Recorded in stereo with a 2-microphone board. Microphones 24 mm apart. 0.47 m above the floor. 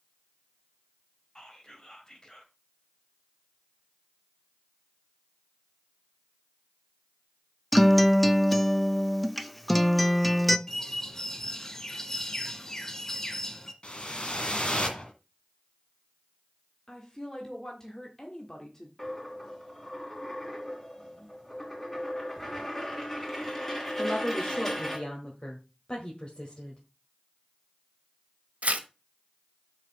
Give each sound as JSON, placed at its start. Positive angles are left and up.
{"t": 1.4, "sound": "whispering", "side_deg": 35, "distance_m": 2.0}
{"t": 7.7, "sound": "a guitar", "side_deg": 5, "distance_m": 0.5}
{"t": 10.7, "sound": "a bird", "side_deg": 20, "distance_m": 0.9}
{"t": 13.8, "sound": "a whoosh", "side_deg": 45, "distance_m": 1.7}
{"t": 16.9, "sound": "a woman speaking", "side_deg": 30, "distance_m": 1.4}
{"t": 19.0, "sound": "a dropped coin", "side_deg": 15, "distance_m": 2.5}
{"t": 24.0, "sound": "a woman speaking", "side_deg": 40, "distance_m": 1.8}
{"t": 28.6, "sound": "tearing paper", "side_deg": -75, "distance_m": 1.1}